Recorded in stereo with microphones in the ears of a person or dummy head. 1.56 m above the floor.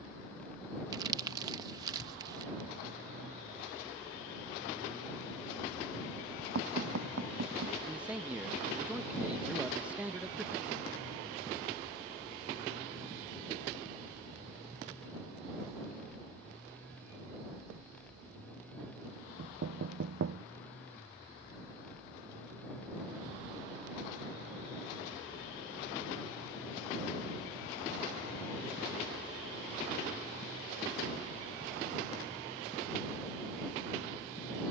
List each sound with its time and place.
0.9 s crumpling: 30° right (ahead or behind)
6.5 s tapping: 80° right
7.9 s a man speaking: 10° right (ahead or behind)
19.4 s knocking: 60° right (ahead or behind)